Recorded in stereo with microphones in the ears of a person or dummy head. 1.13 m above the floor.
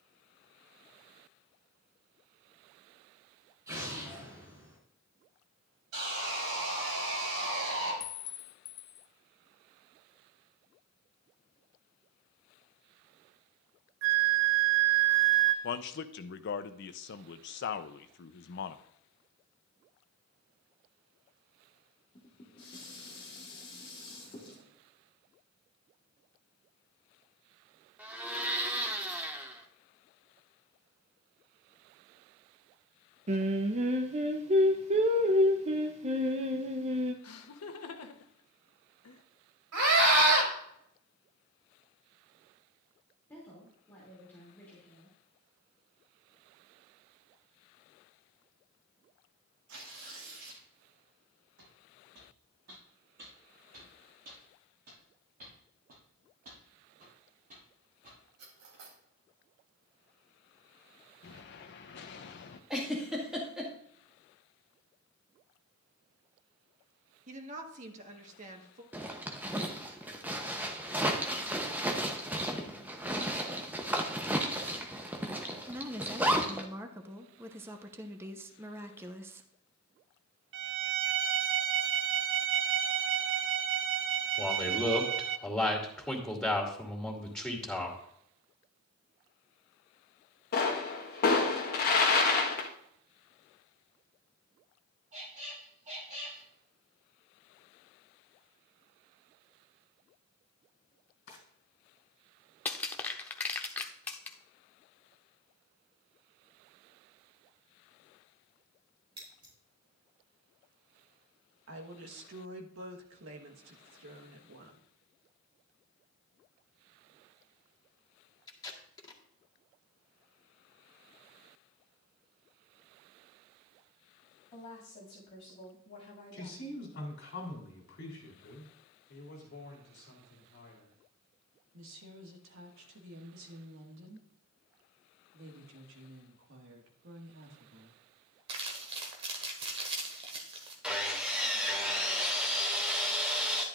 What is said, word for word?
Von Schlichten regarded the assemblage sourly through his monocle. He did not seem to understand fully. Man is everything remarkable, with his opportunities miraculous. While they looked, a light twinkled out from among the treetops. I will destroy both claimants to the throne at once. Alas, said Sir Percival, what have I done? She seems uncommonly appreciative. He was born to something higher. Monsieur is attached to the embassy in London? Lady Georgina inquired, growing affable.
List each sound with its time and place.
3.7 s an explosion: 15° right (ahead or behind), 2.5 m
5.9 s sawing: 80° right, 4.5 m
8.0 s a clink: 25° left (ahead or behind), 0.5 m
14.0 s a flute: 70° right (ahead or behind), 0.7 m
15.6 s a man speaking: 60° left (ahead or behind), 0.7 m
22.1 s dishes clattering: 25° left (ahead or behind), 1.7 m
28.0 s a blender: 15° right (ahead or behind), 1.0 m
33.3 s singing: 30° right (ahead or behind), 0.9 m
37.2 s laughter: 90° left, 1.2 m
39.7 s a scream: 80° right, 5.5 m
43.3 s a woman speaking: 15° left (ahead or behind), 3 m
49.7 s tearing paper: 75° right (ahead or behind), 4 m
51.6 s footsteps: 65° right (ahead or behind), 5 m; by 58.2 s 40° right (ahead or behind), 7.5 m
58.4 s cutlery clinking: 60° right (ahead or behind), 3.5 m
61.2 s an explosion: 60° left (ahead or behind), 0.8 m
62.7 s a giggle: centre (ahead or behind), 2 m
67.3 s a woman speaking: 45° right (ahead or behind), 1.6 m
68.9 s a zipper: 5° right (ahead or behind), 0.9 m
75.7 s a woman speaking: 15° right (ahead or behind), 0.9 m
80.5 s a violin: 55° right (ahead or behind), 0.6 m
84.4 s a man speaking: centre (ahead or behind), 2.5 m
90.5 s a pop: 55° left (ahead or behind), 1.5 m
95.1 s a squeak: 35° right (ahead or behind), 6.5 m
101.3 s a drawer: 60° left (ahead or behind), 3.5 m
102.7 s crushing: 10° left (ahead or behind), 0.8 m
109.2 s scissors: 20° right (ahead or behind), 3.5 m
111.7 s a woman speaking: 65° right (ahead or behind), 1.5 m
118.5 s tape being pulled: 20° left (ahead or behind), 1.7 m
124.5 s a woman speaking: 35° left (ahead or behind), 7 m
126.3 s a man speaking: 60° left (ahead or behind), 3.5 m
129.1 s a man speaking: 55° left (ahead or behind), 3 m
131.7 s a woman speaking: 60° right (ahead or behind), 1.8 m
138.5 s crumpling: 25° right (ahead or behind), 1.2 m
140.8 s sawing: centre (ahead or behind), 1.4 m